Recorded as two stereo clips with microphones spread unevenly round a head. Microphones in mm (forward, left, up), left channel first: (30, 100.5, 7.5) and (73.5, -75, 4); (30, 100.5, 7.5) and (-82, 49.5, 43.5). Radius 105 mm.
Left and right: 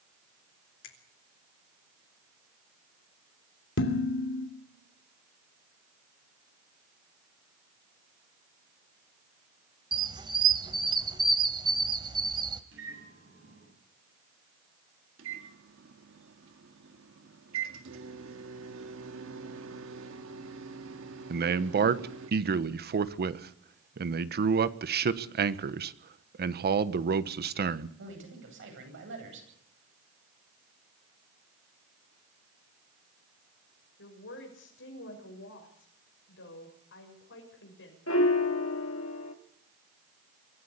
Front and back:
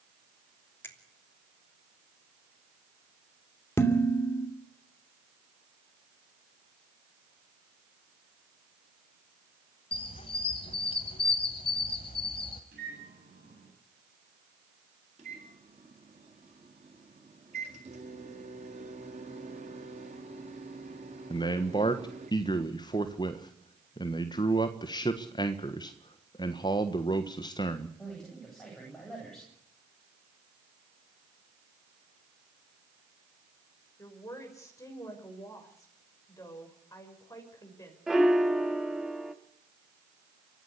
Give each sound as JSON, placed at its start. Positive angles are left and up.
{"t": 0.8, "sound": "a finger snap", "azimuth_deg": 100, "distance_m": 3.0}
{"t": 3.8, "sound": "dishes clattering", "azimuth_deg": 100, "distance_m": 2.5}
{"t": 9.9, "sound": "a squeak", "azimuth_deg": -30, "distance_m": 1.4}
{"t": 12.7, "sound": "a microwave", "azimuth_deg": -115, "distance_m": 10.0}
{"t": 15.2, "sound": "a microwave", "azimuth_deg": -105, "distance_m": 1.9}
{"t": 21.3, "sound": "a man speaking", "azimuth_deg": -40, "distance_m": 1.3}
{"t": 28.0, "sound": "a man speaking", "azimuth_deg": -65, "distance_m": 10.0}
{"t": 34.0, "sound": "a woman speaking", "azimuth_deg": 90, "distance_m": 6.0}
{"t": 38.1, "sound": "a piano", "azimuth_deg": 120, "distance_m": 2.0}